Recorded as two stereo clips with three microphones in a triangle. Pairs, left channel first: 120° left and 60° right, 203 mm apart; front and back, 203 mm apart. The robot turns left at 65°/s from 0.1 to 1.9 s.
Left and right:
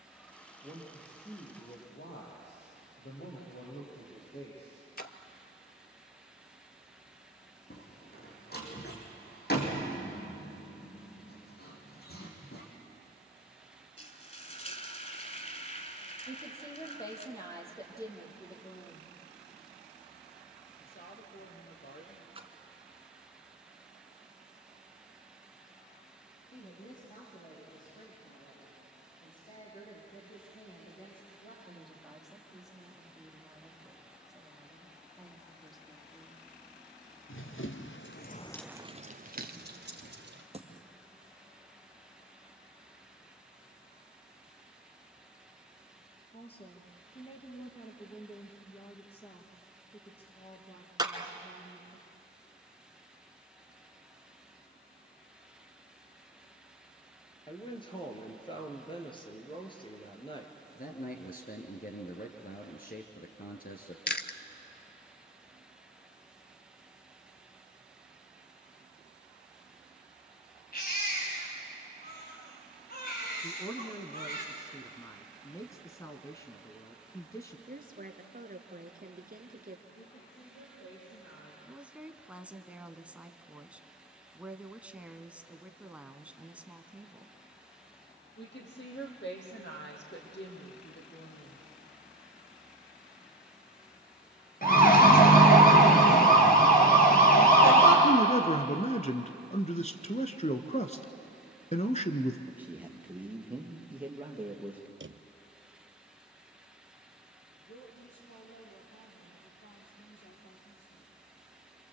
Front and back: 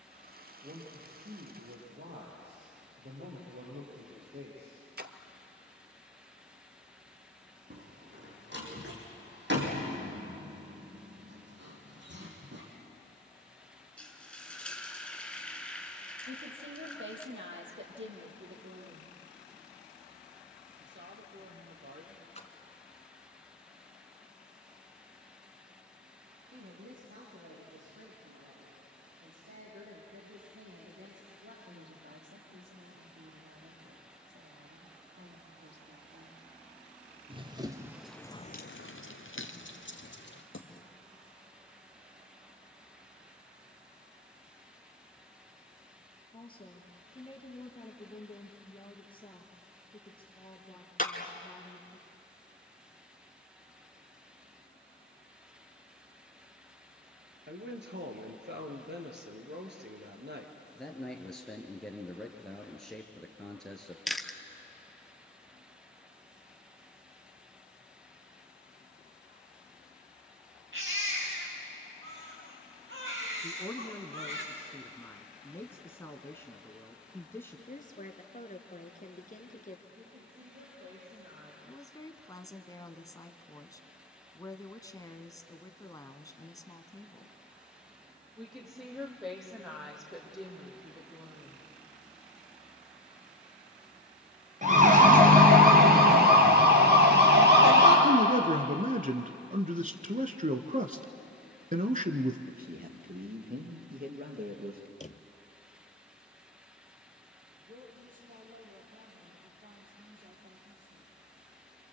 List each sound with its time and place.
0.6 s a man speaking: 130° right, 5 m; by 4.8 s 150° left, 5 m
5.0 s a splash: 155° left, 1.1 m
7.7 s a door slam: 155° left, 4.5 m
14.0 s frying: 80° left, 1.8 m
16.3 s a woman speaking: 170° right, 4 m
20.8 s a man speaking: 160° left, 4.5 m
22.4 s a splash: 20° right, 1.8 m
26.5 s a woman speaking: 165° left, 6 m
31.6 s a woman speaking: 150° right, 4.5 m
37.3 s running footsteps: 115° left, 2.0 m; by 40.4 s 30° right, 3 m
40.5 s a dropped coin: straight ahead, 2 m
46.3 s a woman speaking: 60° left, 3.5 m
51.0 s a clap: straight ahead, 1.6 m
57.5 s a man speaking: straight behind, 3 m
60.8 s a man speaking: 85° left, 1.9 m
64.1 s chewing: 90° left, 1.0 m
70.7 s a baby crying: 160° left, 5.5 m
73.4 s a man speaking: 65° left, 1.3 m
77.7 s a woman speaking: 35° right, 1.9 m
80.0 s a woman speaking: 135° left, 5.5 m
81.6 s a woman speaking: 10° left, 1.0 m
88.4 s a woman speaking: 90° left, 5 m
94.6 s a siren: 145° left, 3 m; by 97.9 s 160° left, 5 m
98.0 s a man speaking: 155° left, 1.5 m
102.5 s a man speaking: 140° right, 3.5 m
105.0 s a drawer: 55° right, 0.7 m
107.5 s a woman speaking: 135° left, 4.5 m